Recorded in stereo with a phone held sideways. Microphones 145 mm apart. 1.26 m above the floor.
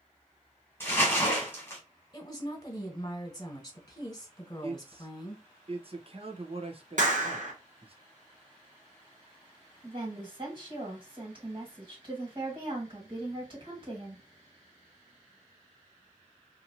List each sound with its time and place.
0.8 s crumpling: 15° left (ahead or behind), 1.7 m
2.1 s a woman speaking: 30° left (ahead or behind), 1.1 m
4.6 s a man speaking: 45° right (ahead or behind), 0.7 m
7.0 s a clap: 65° right (ahead or behind), 0.8 m
9.8 s a woman speaking: 35° right (ahead or behind), 1.8 m